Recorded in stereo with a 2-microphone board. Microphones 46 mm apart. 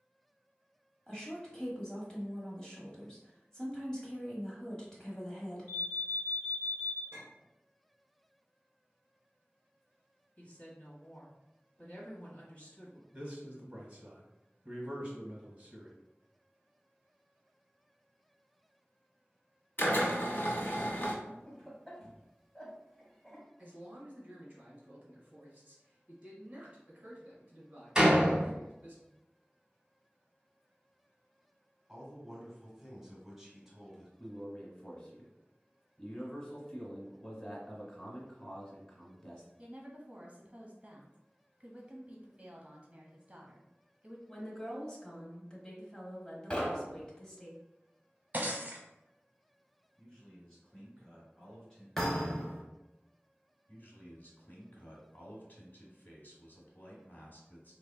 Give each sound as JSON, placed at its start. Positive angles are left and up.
{"t": 1.1, "sound": "a woman speaking", "side_deg": 15, "distance_m": 1.2}
{"t": 5.7, "sound": "an alarm", "side_deg": 25, "distance_m": 0.7}
{"t": 7.1, "sound": "a clink", "side_deg": -30, "distance_m": 1.6}
{"t": 10.4, "sound": "a woman speaking", "side_deg": 30, "distance_m": 1.1}
{"t": 13.1, "sound": "a man speaking", "side_deg": -30, "distance_m": 1.3}
{"t": 19.8, "sound": "a drill", "side_deg": 50, "distance_m": 0.8}
{"t": 21.2, "sound": "laughter", "side_deg": 5, "distance_m": 1.1}
{"t": 23.6, "sound": "a man speaking", "side_deg": -30, "distance_m": 1.3}
{"t": 27.9, "sound": "a door slam", "side_deg": -20, "distance_m": 0.9}
{"t": 31.9, "sound": "a man speaking", "side_deg": -5, "distance_m": 1.3}
{"t": 34.2, "sound": "a man speaking", "side_deg": 20, "distance_m": 1.3}
{"t": 39.6, "sound": "a woman speaking", "side_deg": -25, "distance_m": 1.0}
{"t": 44.3, "sound": "a woman speaking", "side_deg": 15, "distance_m": 1.0}
{"t": 46.5, "sound": "knocking", "side_deg": 20, "distance_m": 0.7}
{"t": 48.3, "sound": "breaking glass", "side_deg": -45, "distance_m": 0.7}
{"t": 50.0, "sound": "a man speaking", "side_deg": 0, "distance_m": 1.9}
{"t": 52.0, "sound": "a thud", "side_deg": 5, "distance_m": 1.5}
{"t": 53.7, "sound": "a man speaking", "side_deg": 45, "distance_m": 1.3}